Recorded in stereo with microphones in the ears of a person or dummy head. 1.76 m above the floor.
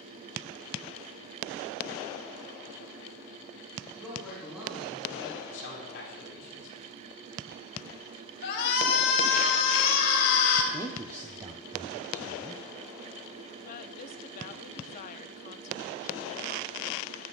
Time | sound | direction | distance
4.0 | a man speaking | 5° right (ahead or behind) | 4 m
5.5 | a man speaking | 65° left (ahead or behind) | 5 m
8.4 | a shout | 60° left (ahead or behind) | 3.5 m
10.7 | a man speaking | 20° right (ahead or behind) | 0.9 m
13.6 | a woman speaking | 45° left (ahead or behind) | 0.8 m